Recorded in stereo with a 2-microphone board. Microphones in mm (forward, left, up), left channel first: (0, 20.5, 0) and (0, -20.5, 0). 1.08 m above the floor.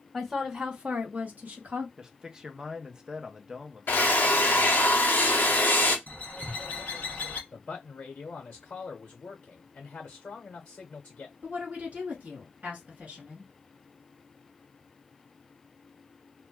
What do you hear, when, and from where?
0.1 s a woman speaking: 5° left (ahead or behind), 0.7 m; by 1.9 s 35° right (ahead or behind), 1.0 m
2.0 s a man speaking: 15° right (ahead or behind), 0.6 m
3.9 s a drill: 55° left (ahead or behind), 0.8 m
6.1 s a bird: 35° left (ahead or behind), 0.7 m
7.5 s a man speaking: 40° left (ahead or behind), 0.9 m
11.4 s a woman speaking: 40° right (ahead or behind), 1.6 m